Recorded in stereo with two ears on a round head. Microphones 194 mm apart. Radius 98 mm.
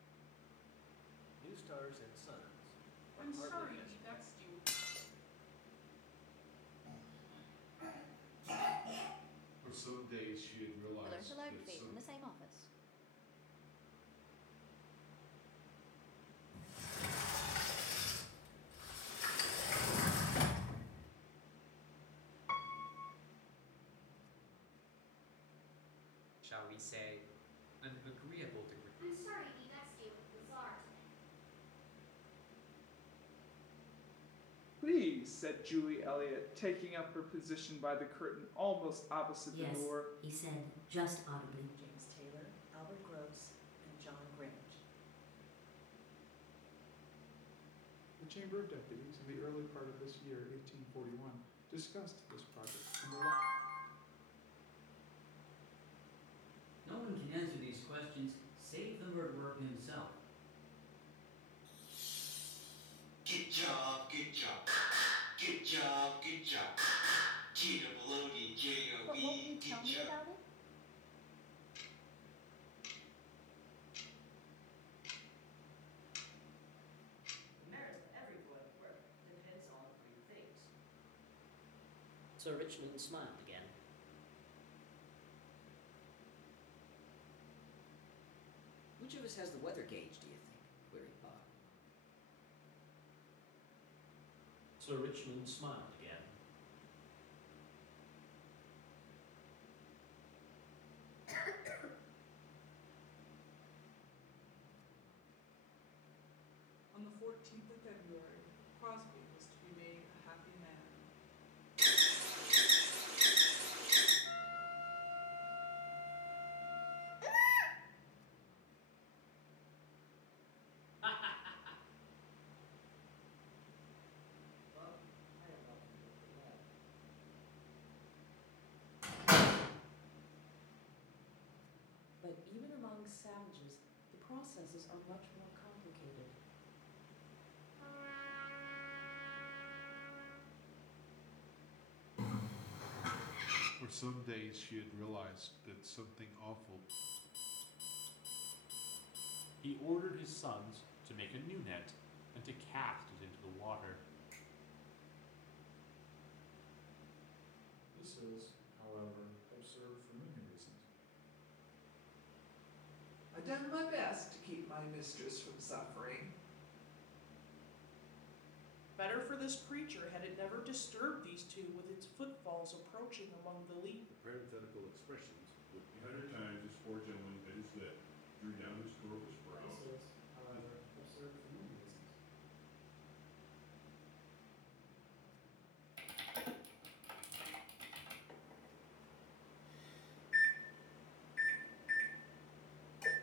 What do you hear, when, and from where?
1.4 s a man speaking: 25° left (ahead or behind), 1.3 m
3.2 s a woman speaking: 15° left (ahead or behind), 2.5 m
4.7 s dishes clattering: 5° left (ahead or behind), 0.6 m
6.8 s a cough: 80° right, 4.5 m
9.6 s a man speaking: 70° right (ahead or behind), 4 m
11.0 s a woman speaking: 5° right (ahead or behind), 0.6 m
16.5 s a sliding door: 55° left (ahead or behind), 4 m
22.5 s a piano: 15° left (ahead or behind), 0.6 m
26.4 s a man speaking: 55° right (ahead or behind), 1.3 m
29.0 s a woman speaking: 45° right (ahead or behind), 2.0 m
34.8 s a woman speaking: centre (ahead or behind), 0.7 m
39.5 s a woman speaking: 55° right (ahead or behind), 1.8 m
41.8 s a woman speaking: 10° right (ahead or behind), 1.4 m
48.2 s a man speaking: 35° left (ahead or behind), 1.5 m
52.3 s a camera shutter: 40° right (ahead or behind), 1.3 m
56.9 s a man speaking: 65° right (ahead or behind), 2.5 m
61.6 s laughter: 60° left (ahead or behind), 2.0 m
63.3 s singing: 60° right (ahead or behind), 3 m
69.1 s a woman speaking: 15° right (ahead or behind), 0.8 m
71.8 s ticking: 70° left (ahead or behind), 1.4 m
77.6 s a man speaking: 75° right (ahead or behind), 4 m
82.4 s a man speaking: 40° right (ahead or behind), 0.9 m
89.0 s a man speaking: 45° left (ahead or behind), 0.8 m
94.8 s a man speaking: 35° right (ahead or behind), 4 m
101.3 s a cough: 70° left (ahead or behind), 3.5 m
106.9 s a woman speaking: 50° left (ahead or behind), 1.9 m
111.8 s an alarm: 30° right (ahead or behind), 1.3 m
114.2 s a flute: 55° right (ahead or behind), 1.9 m
117.2 s a baby crying: 35° left (ahead or behind), 1.0 m
121.0 s laughter: 70° left (ahead or behind), 3.5 m
124.6 s a man speaking: 40° right (ahead or behind), 4.5 m
129.0 s a door slam: 10° right (ahead or behind), 2.5 m
132.2 s a woman speaking: 45° left (ahead or behind), 0.9 m
137.8 s a trumpet: 60° right (ahead or behind), 1.2 m
142.2 s a bird: 55° left (ahead or behind), 0.9 m
143.8 s a man speaking: 5° right (ahead or behind), 0.7 m
146.9 s an alarm clock: 85° left, 2.5 m
149.6 s a man speaking: 30° left (ahead or behind), 0.9 m
154.3 s a finger snap: 25° right (ahead or behind), 2 m
157.9 s a man speaking: 60° right (ahead or behind), 2.5 m
163.3 s a woman speaking: 25° right (ahead or behind), 2 m
169.0 s a woman speaking: 35° left (ahead or behind), 1.1 m
174.1 s a man speaking: 40° right (ahead or behind), 1.1 m
175.9 s a man speaking: 35° right (ahead or behind), 2.5 m
179.6 s a man speaking: 35° right (ahead or behind), 1.4 m
186.0 s typing on a keyboard: 20° right (ahead or behind), 0.9 m
188.3 s a microwave: 5° left (ahead or behind), 1.6 m